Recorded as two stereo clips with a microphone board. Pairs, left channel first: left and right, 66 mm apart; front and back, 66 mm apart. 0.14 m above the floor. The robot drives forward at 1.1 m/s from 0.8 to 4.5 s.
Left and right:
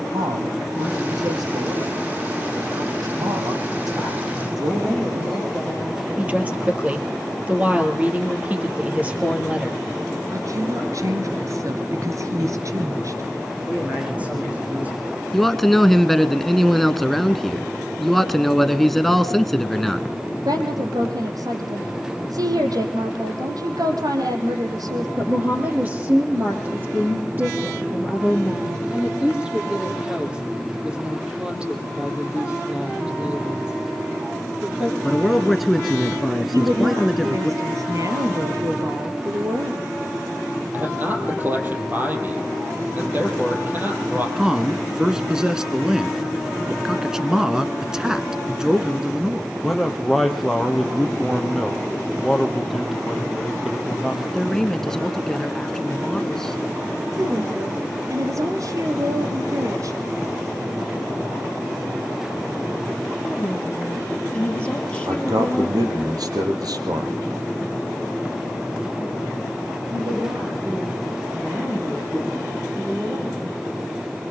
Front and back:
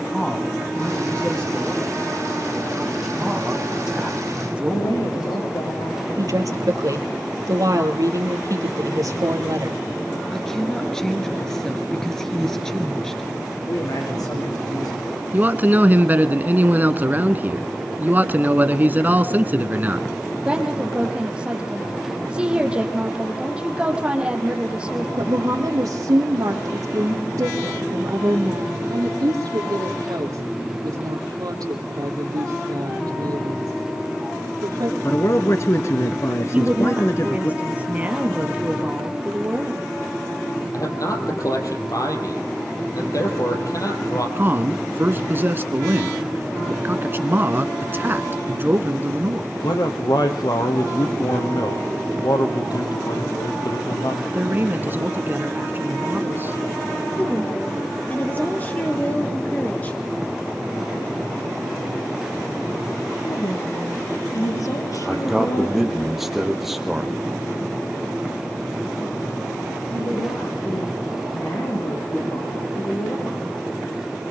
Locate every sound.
0.1 s a man speaking: 75° right, 7.5 m; by 5.5 s 105° right, 7.5 m
4.7 s a woman speaking: 25° right, 6.5 m
6.2 s a woman speaking: 155° right, 3.5 m
10.3 s a woman speaking: 80° right, 2 m
13.6 s a man speaking: 20° right, 8 m
15.3 s a man speaking: 175° left, 1.2 m
20.4 s a woman speaking: 105° right, 4 m
25.2 s a woman speaking: 145° right, 4 m
28.9 s a woman speaking: 165° right, 4.5 m
35.0 s a man speaking: straight ahead, 1.4 m
36.5 s a woman speaking: 115° right, 3 m
40.7 s a man speaking: 30° right, 5 m
44.4 s a man speaking: 165° right, 1.3 m
49.6 s a man speaking: straight ahead, 4 m
54.3 s a woman speaking: 165° left, 1.3 m
57.2 s a woman speaking: 65° right, 3 m
63.2 s a woman speaking: 20° left, 3.5 m
65.0 s a man speaking: 95° right, 3.5 m
69.9 s a woman speaking: 30° right, 8 m